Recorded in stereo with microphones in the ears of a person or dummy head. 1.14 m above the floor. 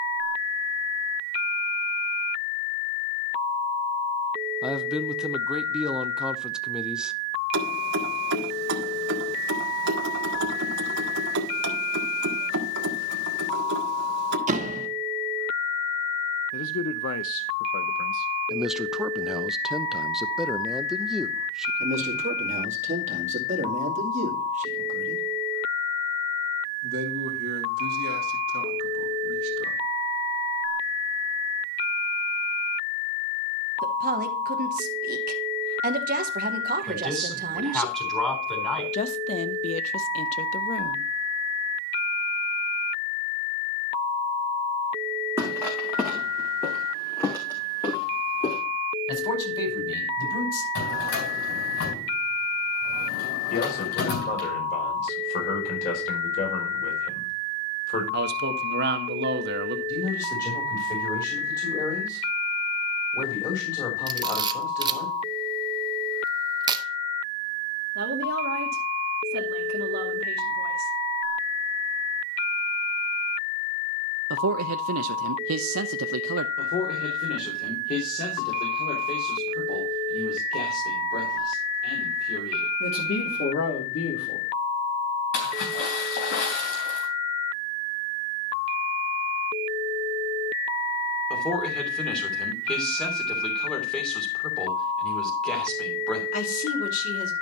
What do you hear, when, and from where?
4.6 s a man speaking: 5° right (ahead or behind), 0.6 m
7.5 s keys jangling: 70° right (ahead or behind), 1.4 m
14.5 s a door slam: 45° right (ahead or behind), 1.0 m
16.5 s a man speaking: 75° left (ahead or behind), 0.6 m
18.5 s a man speaking: centre (ahead or behind), 0.6 m
21.8 s a man speaking: 40° right (ahead or behind), 2 m
26.8 s a man speaking: 65° right (ahead or behind), 2 m
33.8 s a woman speaking: 45° right (ahead or behind), 1.0 m
36.9 s a man speaking: 5° left (ahead or behind), 4 m
38.9 s a woman speaking: 40° left (ahead or behind), 0.7 m
45.4 s footsteps: 10° right (ahead or behind), 2.5 m; by 48.6 s 35° left (ahead or behind), 3.5 m
49.1 s a man speaking: 30° left (ahead or behind), 5 m
50.8 s a drawer: 75° left (ahead or behind), 4 m
53.5 s a man speaking: 50° left (ahead or behind), 4.5 m
58.1 s a man speaking: 55° right (ahead or behind), 1.3 m
59.9 s a man speaking: 20° left (ahead or behind), 3 m
64.1 s a camera shutter: 25° right (ahead or behind), 0.6 m
68.0 s a woman speaking: 60° right (ahead or behind), 2.0 m
74.3 s a man speaking: 80° right, 0.5 m
76.6 s a man speaking: 50° left (ahead or behind), 3.5 m
82.8 s a man speaking: 70° left (ahead or behind), 2.5 m
85.3 s a splash: 75° left (ahead or behind), 3.5 m
91.3 s a man speaking: 5° left (ahead or behind), 2.5 m
96.3 s a woman speaking: 45° left (ahead or behind), 2.5 m